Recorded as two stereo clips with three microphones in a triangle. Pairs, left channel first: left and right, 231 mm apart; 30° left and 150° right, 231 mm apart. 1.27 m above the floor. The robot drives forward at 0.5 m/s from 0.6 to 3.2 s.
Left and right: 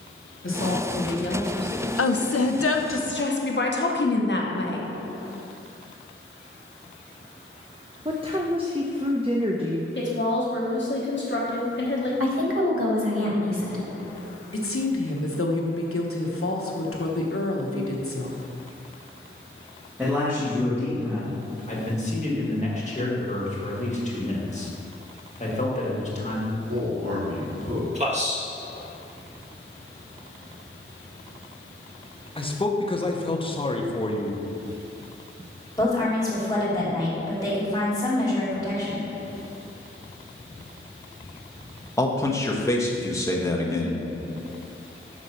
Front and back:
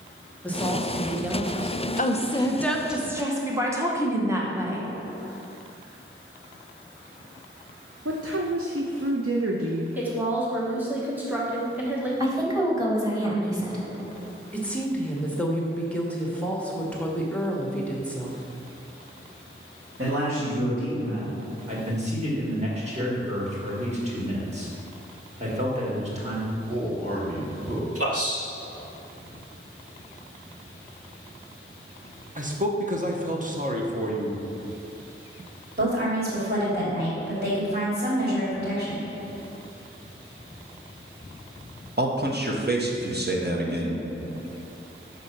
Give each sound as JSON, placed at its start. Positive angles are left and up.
{"t": 0.4, "sound": "a woman speaking", "azimuth_deg": 115, "distance_m": 1.2}
{"t": 2.0, "sound": "a woman speaking", "azimuth_deg": 80, "distance_m": 0.6}
{"t": 8.1, "sound": "a woman speaking", "azimuth_deg": -160, "distance_m": 0.6}
{"t": 9.9, "sound": "a woman speaking", "azimuth_deg": 130, "distance_m": 1.2}
{"t": 12.2, "sound": "a woman speaking", "azimuth_deg": -75, "distance_m": 1.7}
{"t": 14.5, "sound": "a woman speaking", "azimuth_deg": 115, "distance_m": 1.0}
{"t": 20.0, "sound": "a man speaking", "azimuth_deg": -170, "distance_m": 1.7}
{"t": 21.7, "sound": "a man speaking", "azimuth_deg": 150, "distance_m": 1.7}
{"t": 26.6, "sound": "a man speaking", "azimuth_deg": -100, "distance_m": 2.0}
{"t": 27.9, "sound": "a man speaking", "azimuth_deg": -150, "distance_m": 1.7}
{"t": 32.4, "sound": "a man speaking", "azimuth_deg": 160, "distance_m": 0.8}
{"t": 35.8, "sound": "a woman speaking", "azimuth_deg": 165, "distance_m": 2.5}
{"t": 42.0, "sound": "a man speaking", "azimuth_deg": 170, "distance_m": 1.0}